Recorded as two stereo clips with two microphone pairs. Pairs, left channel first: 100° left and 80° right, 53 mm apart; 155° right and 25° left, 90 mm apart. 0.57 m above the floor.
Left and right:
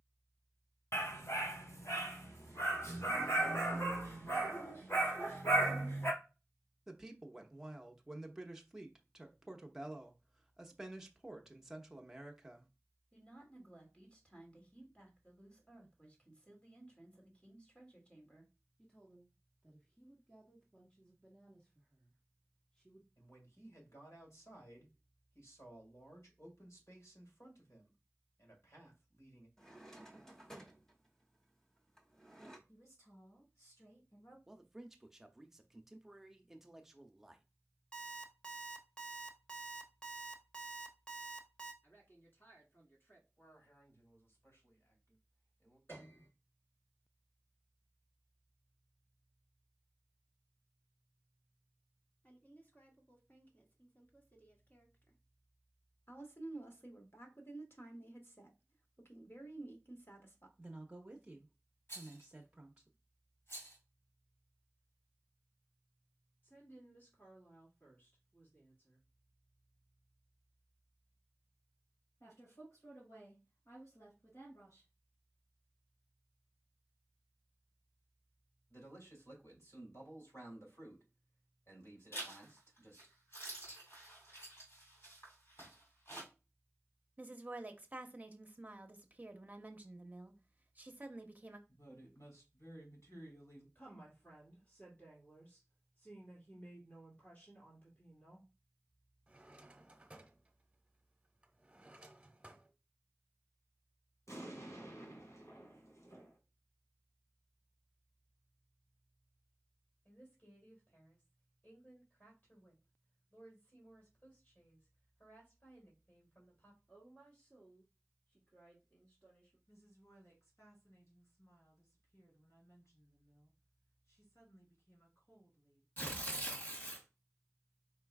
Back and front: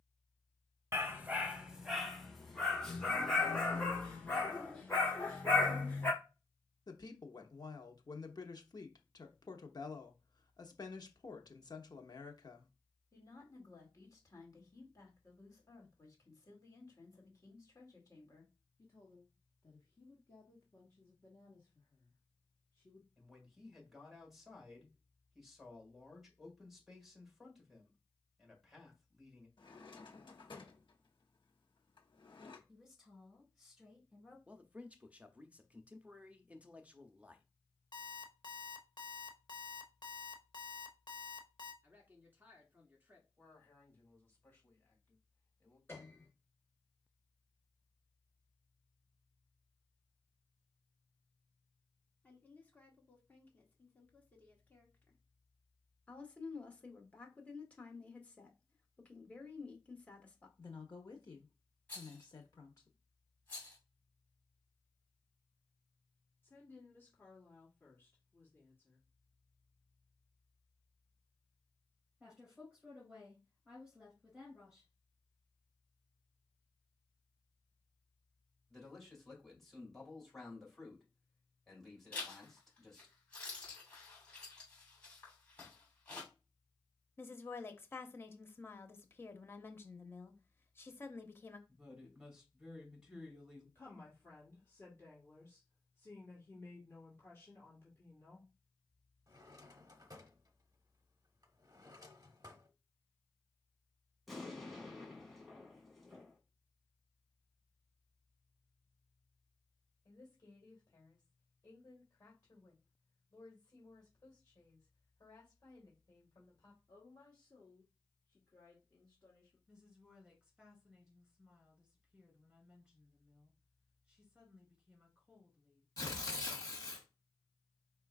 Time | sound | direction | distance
0.9 | a dog barking | 85° left | 0.7 m
6.9 | a woman speaking | 155° right | 0.8 m
13.1 | a woman speaking | 165° left | 1.8 m
18.8 | a woman speaking | 160° left | 1.1 m
23.2 | a man speaking | 110° left | 2.0 m
29.6 | a drawer | straight behind | 1.0 m
32.7 | a woman speaking | 110° left | 3 m
34.5 | a man speaking | 15° right | 0.6 m
37.9 | an alarm clock | 170° left | 0.8 m
41.8 | a man speaking | 85° left | 1.6 m
43.4 | a man speaking | 140° left | 2.5 m
45.9 | a piano | 140° left | 3 m
52.2 | a woman speaking | 140° left | 1.5 m
56.1 | a woman speaking | 130° left | 1.3 m
60.6 | a woman speaking | 135° right | 0.7 m
61.9 | a rattle | 135° left | 2.5 m
66.4 | a woman speaking | 145° left | 1.8 m
72.2 | a woman speaking | 105° left | 3 m
78.7 | a man speaking | 115° left | 2.5 m
82.1 | a zipper | 130° left | 3 m
87.2 | a woman speaking | 105° right | 0.7 m
91.7 | a woman speaking | 110° left | 2.5 m
93.8 | a woman speaking | 145° left | 1.9 m
99.3 | a drawer | 15° right | 0.7 m
104.3 | an explosion | 115° left | 1.8 m
110.0 | a woman speaking | 145° left | 2.5 m
116.9 | a woman speaking | 140° left | 1.8 m
119.7 | a woman speaking | 110° left | 3 m
126.0 | tearing paper | 155° left | 1.9 m